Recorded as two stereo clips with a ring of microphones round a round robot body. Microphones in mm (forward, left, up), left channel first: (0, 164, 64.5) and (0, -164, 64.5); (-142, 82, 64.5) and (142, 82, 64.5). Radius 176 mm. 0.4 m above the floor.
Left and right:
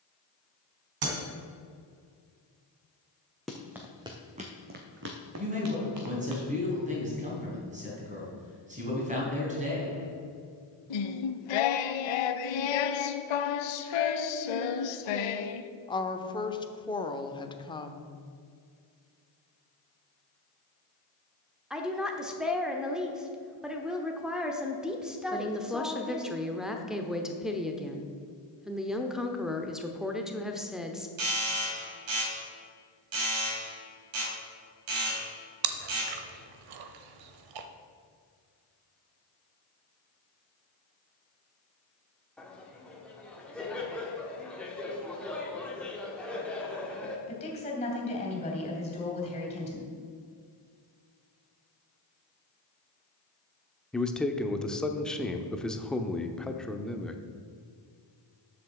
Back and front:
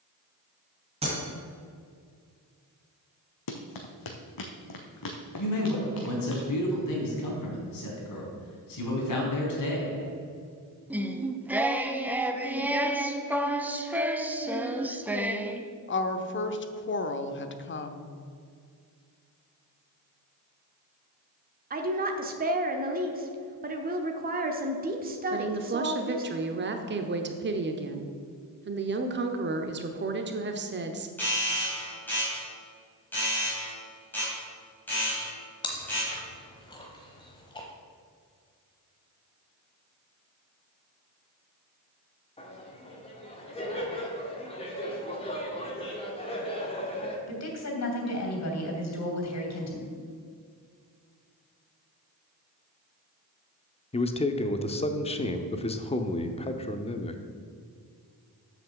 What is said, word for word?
You may wonder what such beautiful things come from, said the girl. See what we found there today. Very happy as Christmas Day. Our first quarrel had come. I do not despair in the least, but it will require some deep study But in the to flush of solve this. victory, wrath gave way to pity again, and the young conqueror is reported to have said, But Dick said nothing to anybody of his duel with Harry Kenton. He was taken with a sudden shame of his homely patronymic.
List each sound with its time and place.
1.0 s breaking glass: 75° right, 2.5 m
3.5 s running footsteps: straight behind, 1.4 m; by 6.4 s 125° right, 1.8 m
5.4 s a man speaking: 160° right, 3.5 m
10.9 s singing: 85° left, 0.7 m
15.9 s a woman speaking: 160° left, 0.9 m
21.7 s a woman speaking: 5° right, 1.1 m
25.3 s a woman speaking: straight ahead, 1.0 m
31.2 s a doorbell: 95° right, 4 m
35.6 s chewing: 105° right, 0.8 m
42.4 s laughter: 170° left, 1.5 m
47.3 s a woman speaking: 160° left, 3 m
53.9 s a man speaking: 175° left, 0.8 m